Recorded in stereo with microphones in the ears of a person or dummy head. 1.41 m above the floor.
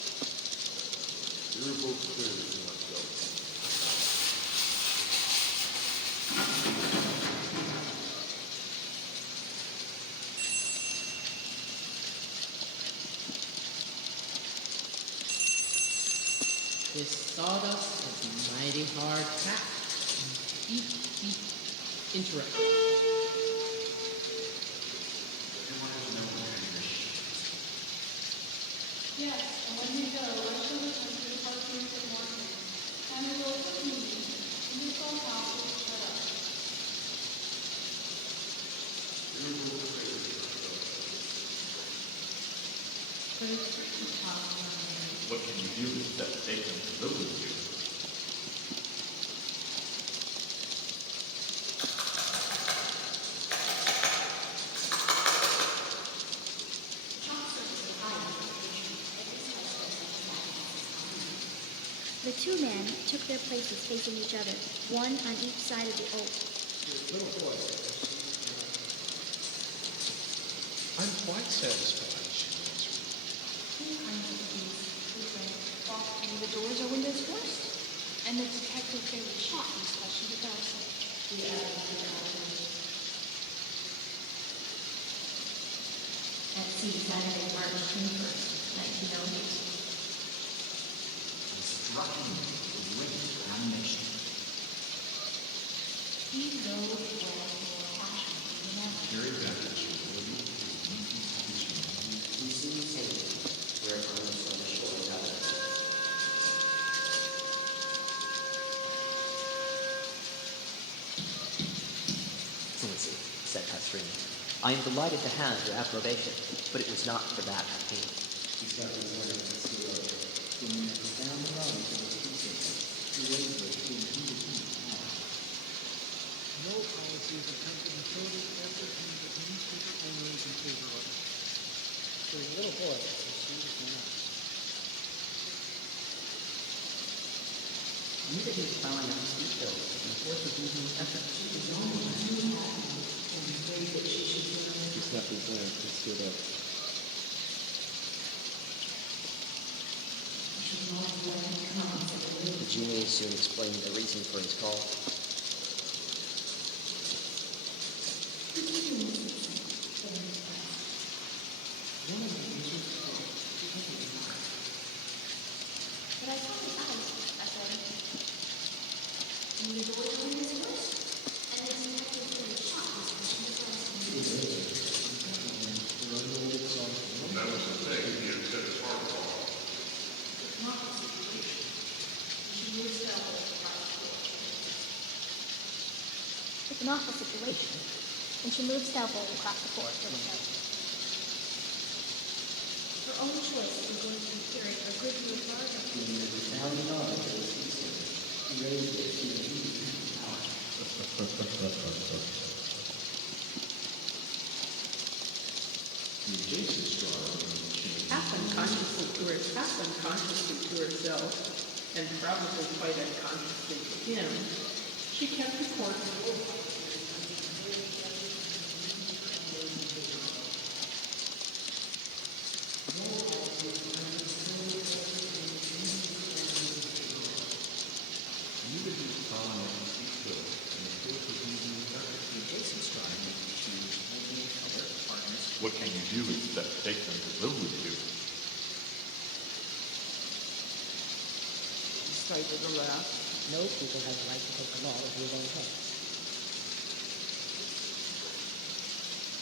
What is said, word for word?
This sawdust is mighty hard packed. Deep, deep, interesting. Yes, and when we go, I shall return to the cartoons and morning, and we will put me in this old house will shut up. But it's pretty tough. What can you do except take them to live with you? The two men took their places facing each other, one on each side of the oak. Little boy, I'm quite satisfied, she answered. Two kinds of things. The doors or windows first, and the detective fairly shot these questions at Darcy. Yeah. At sea, Saturday, March twenty-first, nineteen oh eight. Instructing the wait for animation. He knows well more passion than ever. Very bad at your ability to see safe where others on the shore of others. Said Pasrini. I am delighted to have your approbation, but it was not for that I came. He's got his letter to see over. When we have found the knowledge of the pieces, he waited for it to be no policies attempt to control the effort and the newspaper owners in favor of it. There's a little boy, so she was not. Neither he is plowing up the steep hill in the course of losing the effort. She is only too happy. That she should learn. He slept his legs and stood up. You should not let him come, said the lady. The genie soon explained the reason for his call. But I saw his eyes, I said. And the door opened his first, and the detective really shot his question at That was the thing, he had set his heart on. Not the situation. She moves down the It's an awful situation, and she moved stealthily across the porch to look out. Her own choice was going to be carried a good deal farther. Now you know that it was easy. He raised it to the heat power. Half unconsciously to her, half unconsciously to herself, and probably quite unconsciously to him, she kept the court. What can you do except take them to live with you? He started to laugh. No people have the right to take the law into his own hands.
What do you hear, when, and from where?
1.5 s a man speaking: 25° left (ahead or behind), 0.9 m
3.3 s crumpling: 50° left (ahead or behind), 1.9 m
6.3 s a rattle: 60° left (ahead or behind), 2.5 m
10.4 s a bell: 60° right (ahead or behind), 2.5 m
16.9 s a woman speaking: 35° right (ahead or behind), 0.6 m
22.5 s a piano: 80° left, 5.5 m
25.7 s a man speaking: 85° left, 4.5 m
29.2 s a woman speaking: 30° left (ahead or behind), 3 m
39.3 s a man speaking: 75° left (ahead or behind), 4 m
43.4 s a woman speaking: 85° left, 2 m
45.3 s a man speaking: 5° left (ahead or behind), 2 m
51.8 s typing on a keyboard: 5° left (ahead or behind), 3.5 m
57.1 s a woman speaking: 80° left, 5 m
62.2 s a woman speaking: 45° right (ahead or behind), 0.6 m
66.9 s a man speaking: 75° left (ahead or behind), 1.7 m
71.0 s a man speaking: 40° right (ahead or behind), 1.1 m
73.8 s a woman speaking: centre (ahead or behind), 2.5 m
76.2 s a woman speaking: centre (ahead or behind), 1.7 m
81.3 s a woman speaking: 30° right (ahead or behind), 3.5 m
86.5 s a woman speaking: 65° right (ahead or behind), 2.5 m
91.5 s a man speaking: 80° left, 1.7 m
96.3 s a woman speaking: 35° left (ahead or behind), 2 m
98.9 s a man speaking: 65° left (ahead or behind), 2 m
102.4 s a man speaking: 55° right (ahead or behind), 3.5 m
105.4 s a flute: 15° left (ahead or behind), 2 m
111.2 s tapping: 25° left (ahead or behind), 2.5 m
112.8 s a man speaking: 10° left (ahead or behind), 0.7 m
118.6 s a man speaking: 30° left (ahead or behind), 3 m
120.6 s a man speaking: 20° left (ahead or behind), 1.9 m
126.5 s a man speaking: 75° right (ahead or behind), 0.7 m
132.3 s a man speaking: 45° left (ahead or behind), 0.6 m
138.2 s a man speaking: 20° right (ahead or behind), 1.3 m
141.3 s a woman speaking: 80° left, 5 m
144.9 s a man speaking: 60° right (ahead or behind), 0.7 m
150.6 s a woman speaking: 50° left (ahead or behind), 2.5 m
152.6 s a man speaking: 30° left (ahead or behind), 0.7 m
158.5 s a woman speaking: 40° left (ahead or behind), 4.5 m
162.0 s a woman speaking: 65° left (ahead or behind), 1.5 m
166.2 s a woman speaking: 45° left (ahead or behind), 1.8 m
169.6 s a woman speaking: 70° left (ahead or behind), 4.5 m
173.9 s a man speaking: 30° right (ahead or behind), 3.5 m
177.3 s a man speaking: 40° right (ahead or behind), 4 m
180.4 s a woman speaking: 70° left (ahead or behind), 3.5 m
186.7 s a woman speaking: 15° left (ahead or behind), 0.6 m
193.1 s a woman speaking: 55° left (ahead or behind), 1.2 m
195.9 s a man speaking: 10° right (ahead or behind), 3.5 m
200.8 s laughter: 65° right (ahead or behind), 0.9 m
206.3 s a man speaking: 25° left (ahead or behind), 1.7 m
208.1 s a woman speaking: 55° right (ahead or behind), 1.2 m
209.6 s a woman speaking: 45° right (ahead or behind), 2.5 m
216.1 s a man speaking: 50° right (ahead or behind), 4.5 m
222.8 s a man speaking: 60° left (ahead or behind), 4.5 m
228.6 s a man speaking: 50° right (ahead or behind), 1.3 m
232.3 s a man speaking: 55° left (ahead or behind), 0.9 m
235.6 s a man speaking: 5° right (ahead or behind), 1.0 m
242.1 s a woman speaking: 60° left (ahead or behind), 0.6 m
243.5 s a man speaking: 55° right (ahead or behind), 0.6 m